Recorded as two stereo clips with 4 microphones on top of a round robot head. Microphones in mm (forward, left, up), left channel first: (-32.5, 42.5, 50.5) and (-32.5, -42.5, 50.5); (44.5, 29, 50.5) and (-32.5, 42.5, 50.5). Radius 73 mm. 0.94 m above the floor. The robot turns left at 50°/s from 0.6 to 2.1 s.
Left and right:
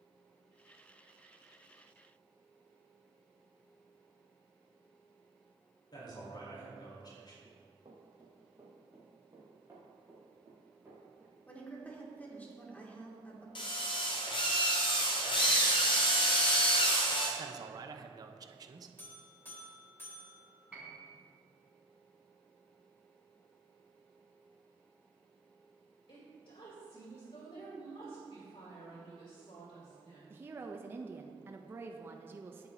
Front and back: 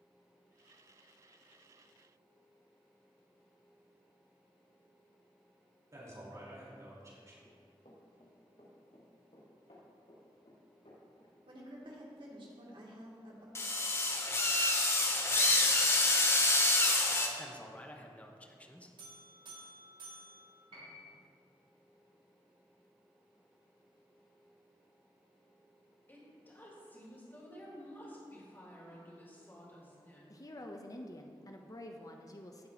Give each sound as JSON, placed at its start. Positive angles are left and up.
{"t": 5.9, "sound": "a man speaking", "azimuth_deg": 125, "distance_m": 4.0}
{"t": 7.5, "sound": "running footsteps", "azimuth_deg": -50, "distance_m": 2.5}
{"t": 11.5, "sound": "a woman speaking", "azimuth_deg": 160, "distance_m": 2.5}
{"t": 13.6, "sound": "a drill", "azimuth_deg": 45, "distance_m": 1.2}
{"t": 17.4, "sound": "a man speaking", "azimuth_deg": -75, "distance_m": 1.0}
{"t": 19.0, "sound": "a buzzer", "azimuth_deg": 155, "distance_m": 3.0}
{"t": 20.7, "sound": "a piano", "azimuth_deg": -165, "distance_m": 3.5}
{"t": 26.1, "sound": "a woman speaking", "azimuth_deg": 50, "distance_m": 3.5}
{"t": 30.3, "sound": "a woman speaking", "azimuth_deg": -35, "distance_m": 0.7}